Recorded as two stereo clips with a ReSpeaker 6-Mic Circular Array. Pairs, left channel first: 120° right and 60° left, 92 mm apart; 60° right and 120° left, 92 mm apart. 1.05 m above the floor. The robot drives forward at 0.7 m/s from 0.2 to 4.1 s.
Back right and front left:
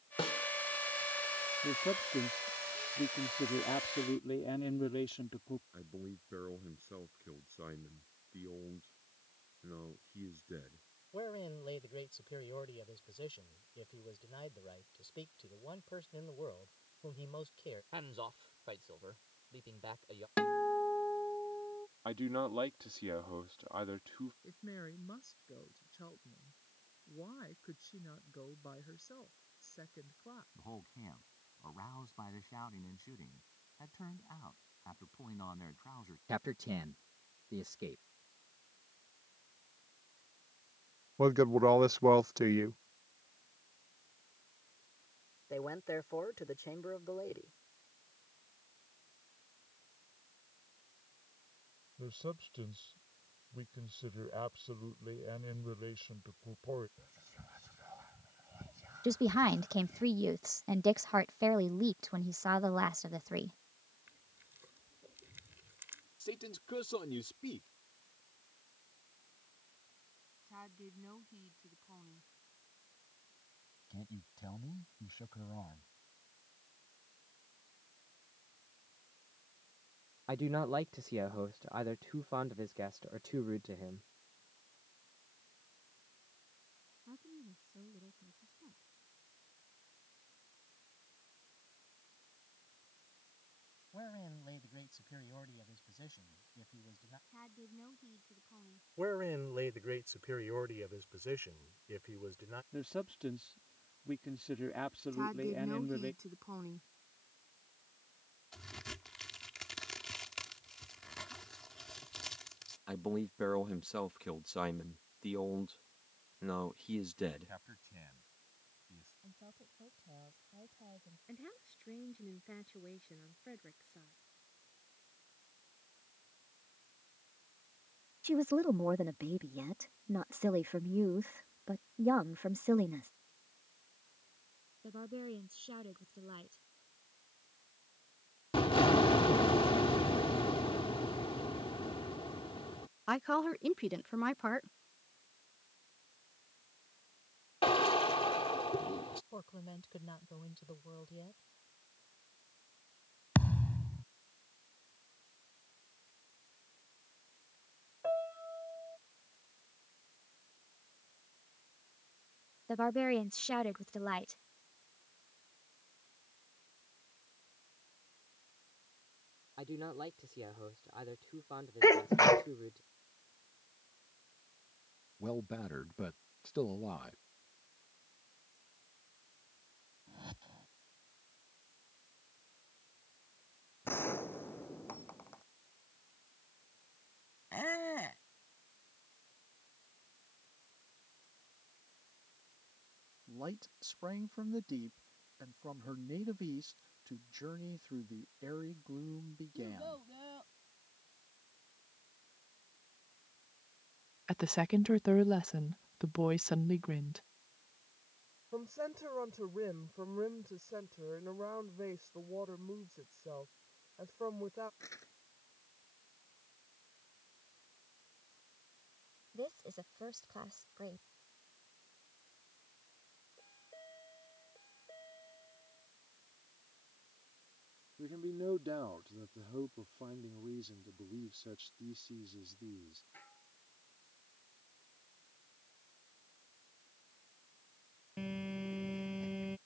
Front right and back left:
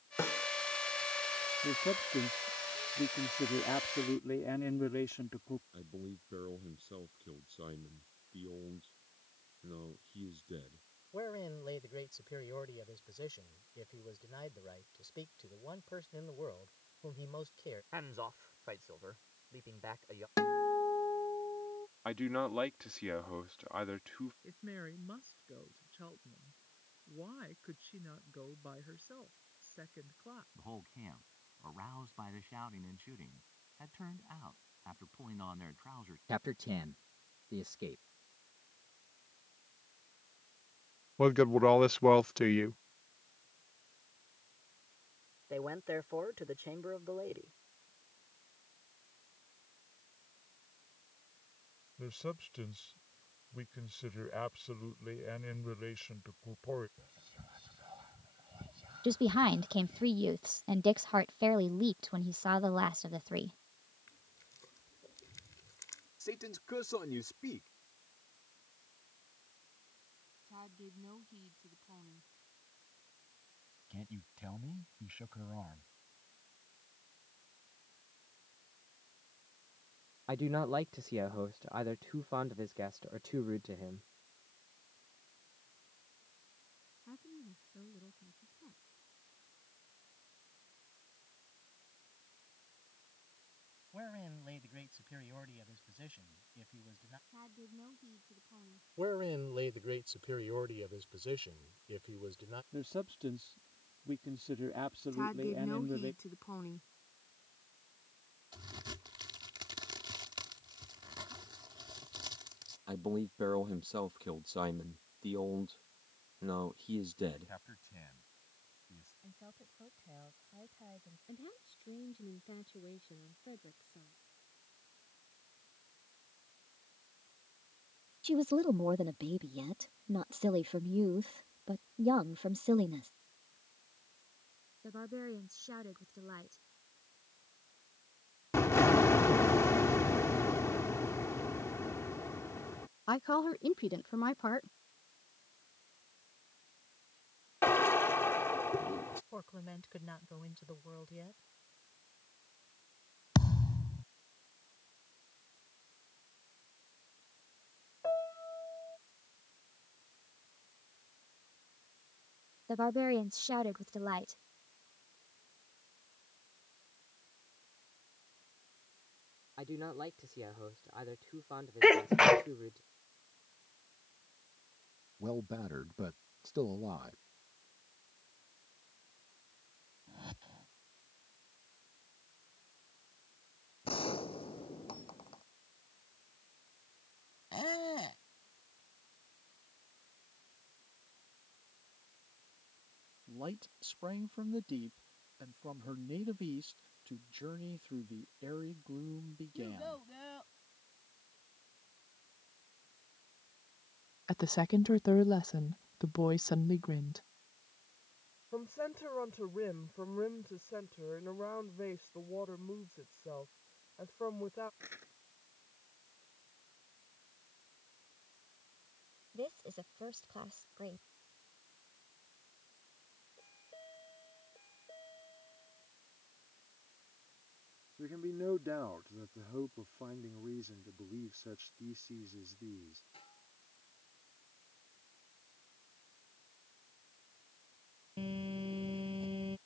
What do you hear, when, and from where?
0.2 s a snare drum: 120° right; by 0.5 s 125° right
1.6 s a man speaking: 75° right; by 5.6 s 115° right
5.7 s a man speaking: 125° left
11.1 s a man speaking: 100° right
17.9 s a man speaking: 65° left
20.4 s a guitar: 55° right
22.1 s a man speaking: 40° left
24.4 s a woman speaking: 170° right
30.6 s a man speaking: 170° right
36.3 s a man speaking: 95° left
41.2 s a man speaking: 25° left
45.5 s a man speaking: 175° right
52.0 s a man speaking: 35° left
57.0 s whispering: 115° left
59.0 s a woman speaking: 100° left
64.1 s crushing: 5° right
66.2 s a man speaking: 110° right
70.5 s a woman speaking: 135° left
73.9 s a man speaking: 160° right
80.3 s a man speaking: 90° left
87.1 s a woman speaking: 15° left
93.9 s a man speaking: 165° right
97.3 s a woman speaking: 165° left
99.0 s a man speaking: 120° left
102.7 s a man speaking: 140° left
105.1 s a woman speaking: 5° left
108.5 s a crack: 155° left
112.9 s a man speaking: 140° left
117.5 s a man speaking: straight ahead
119.2 s a woman speaking: 50° left
121.3 s a woman speaking: 35° right
128.2 s a woman speaking: 125° left
134.8 s a woman speaking: 75° left
138.5 s an explosion: 115° right
143.1 s a woman speaking: 25° right
147.6 s a drill: 120° right
149.3 s a woman speaking: 140° right
153.3 s a thud: 55° right
158.0 s a piano: 5° right
162.7 s a woman speaking: 160° left
169.6 s a man speaking: 85° left
171.8 s a sneeze: 160° right
175.2 s a man speaking: 160° left
180.1 s a whoosh: 90° left
183.8 s a gunshot: 55° right
187.5 s a squeak: 55° right
193.3 s a man speaking: 105° left
199.6 s a child speaking: 30° left
204.3 s a woman speaking: 20° right
208.5 s a woman speaking: 5° left
214.8 s crumpling: 175° right
219.3 s a woman speaking: 100° left
223.4 s a chime: 80° right
228.0 s a man speaking: 65° left
233.1 s dishes clattering: 50° right
238.2 s a phone buzzing: 140° left